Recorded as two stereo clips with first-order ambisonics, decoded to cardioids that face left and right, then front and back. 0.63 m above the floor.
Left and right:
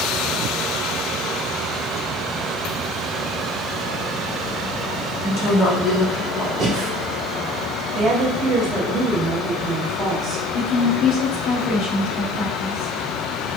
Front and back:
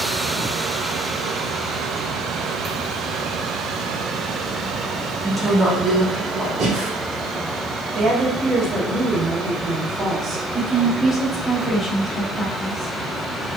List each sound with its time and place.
5.2 s a woman speaking: 100° left, 1.0 m
6.6 s breathing: 140° right, 1.5 m
8.0 s a woman speaking: 135° right, 0.8 m
10.5 s a woman speaking: 70° left, 0.9 m